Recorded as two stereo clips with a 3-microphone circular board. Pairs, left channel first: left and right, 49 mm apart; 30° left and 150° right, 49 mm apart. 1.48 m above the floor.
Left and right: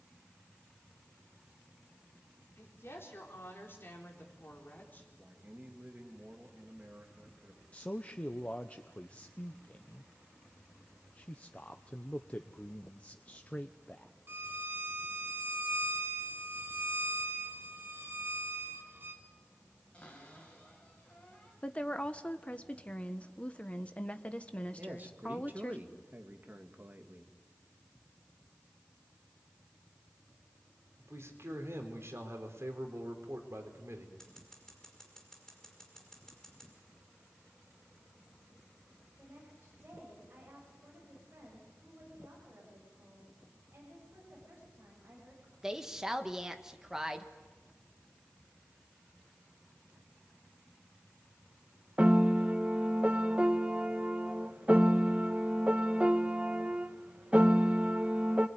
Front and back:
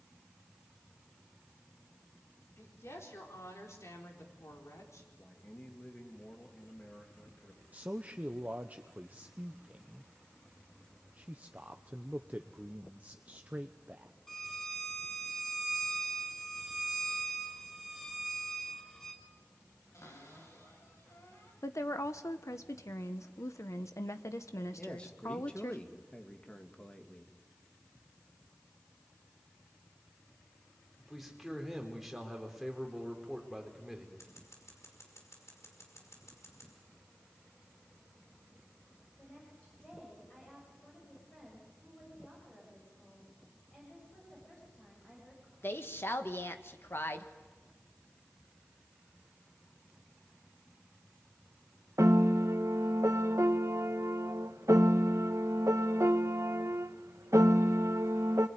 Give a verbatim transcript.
Yes, your honor, stammered the poor wretch. Why, any living mortal in America could have... Sociologically speaking... She stopped and looked at Green's straight back. But there were also Presbyterians, Lutherans, and Methodist ministers, yes, all with church... I returned politely. If we secure him, we shall have a favorable report by the committee. The next day, I asked one of his friends who was the author of this poem, and this was the first time I heard... They shall be ants, he cried.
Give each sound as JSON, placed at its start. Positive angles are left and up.
{"t": 2.6, "sound": "a woman speaking", "azimuth_deg": 55, "distance_m": 4.5}
{"t": 5.2, "sound": "a man speaking", "azimuth_deg": -35, "distance_m": 2.5}
{"t": 7.7, "sound": "a man speaking", "azimuth_deg": 155, "distance_m": 0.8}
{"t": 14.3, "sound": "a violin", "azimuth_deg": -50, "distance_m": 2.5}
{"t": 19.9, "sound": "a cupboard door", "azimuth_deg": 25, "distance_m": 7.5}
{"t": 21.6, "sound": "a woman speaking", "azimuth_deg": 25, "distance_m": 1.3}
{"t": 24.8, "sound": "a man speaking", "azimuth_deg": -40, "distance_m": 2.5}
{"t": 31.0, "sound": "a man speaking", "azimuth_deg": -60, "distance_m": 4.0}
{"t": 34.2, "sound": "scissors", "azimuth_deg": 10, "distance_m": 5.0}
{"t": 39.2, "sound": "a woman speaking", "azimuth_deg": -40, "distance_m": 8.0}
{"t": 45.6, "sound": "a woman speaking", "azimuth_deg": -10, "distance_m": 1.7}
{"t": 52.0, "sound": "a piano", "azimuth_deg": -150, "distance_m": 1.1}